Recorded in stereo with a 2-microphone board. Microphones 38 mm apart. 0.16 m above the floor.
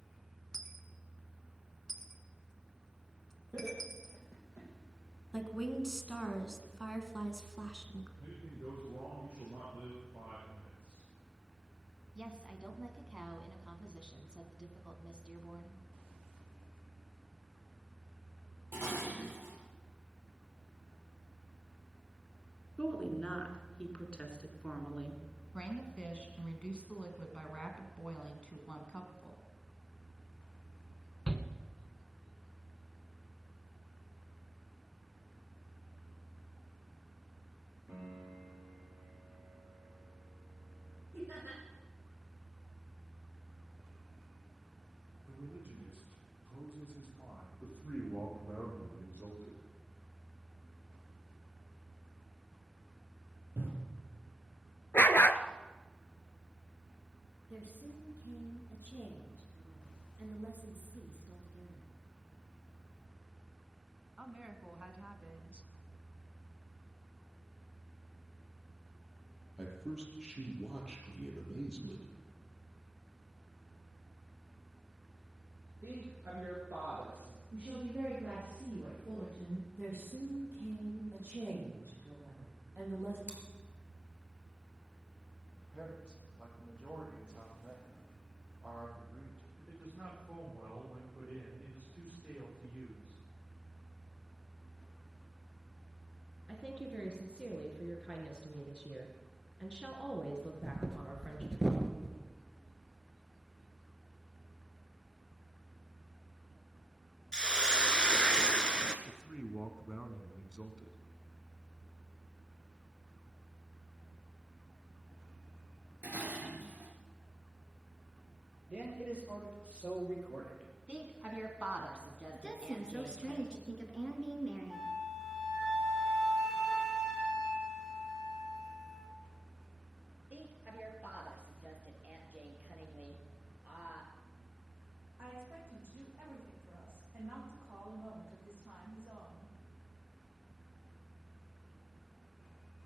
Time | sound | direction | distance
0.5 | a dropped coin | 10° left (ahead or behind) | 0.8 m
3.5 | laughter | 55° right (ahead or behind) | 6.5 m
5.3 | a woman speaking | 5° left (ahead or behind) | 1.6 m
8.2 | a man speaking | 65° right (ahead or behind) | 4 m
12.2 | a woman speaking | 20° right (ahead or behind) | 1.4 m
18.7 | dishes clattering | 65° right (ahead or behind) | 3.5 m
22.8 | a woman speaking | 30° left (ahead or behind) | 1.9 m
25.5 | a woman speaking | 30° left (ahead or behind) | 1.8 m
31.3 | a shout | 20° left (ahead or behind) | 1.3 m
37.9 | a piano | 75° right (ahead or behind) | 6 m
41.1 | laughter | 65° right (ahead or behind) | 7 m
45.3 | a man speaking | 50° right (ahead or behind) | 4 m
47.6 | a man speaking | 45° right (ahead or behind) | 4.5 m
53.6 | breathing | 70° right (ahead or behind) | 5 m
54.9 | a dog barking | 60° left (ahead or behind) | 0.6 m
57.5 | a woman speaking | 55° right (ahead or behind) | 2.5 m
64.2 | a woman speaking | 30° right (ahead or behind) | 1.1 m
69.6 | a man speaking | 15° right (ahead or behind) | 4.5 m
75.8 | a woman speaking | 55° right (ahead or behind) | 2.5 m
77.5 | a woman speaking | 30° right (ahead or behind) | 8 m
79.8 | a woman speaking | 45° right (ahead or behind) | 6.5 m
83.3 | chewing | 60° right (ahead or behind) | 2.5 m
85.5 | a man speaking | 25° right (ahead or behind) | 5 m
89.6 | a man speaking | 40° right (ahead or behind) | 8 m
96.5 | a woman speaking | 25° right (ahead or behind) | 2 m
100.4 | breathing | 10° right (ahead or behind) | 1.5 m
107.3 | a hiss | 20° left (ahead or behind) | 1.0 m
109.0 | a man speaking | centre (ahead or behind) | 1.2 m
116.0 | dishes clattering | 50° right (ahead or behind) | 1.9 m
118.7 | a man speaking | 35° right (ahead or behind) | 3.5 m
120.9 | a woman speaking | 30° right (ahead or behind) | 1.5 m
122.3 | a woman speaking | 20° left (ahead or behind) | 2.5 m
124.7 | a flute | 10° right (ahead or behind) | 5.5 m
130.3 | a woman speaking | 40° right (ahead or behind) | 3 m
135.2 | a woman speaking | 70° right (ahead or behind) | 7 m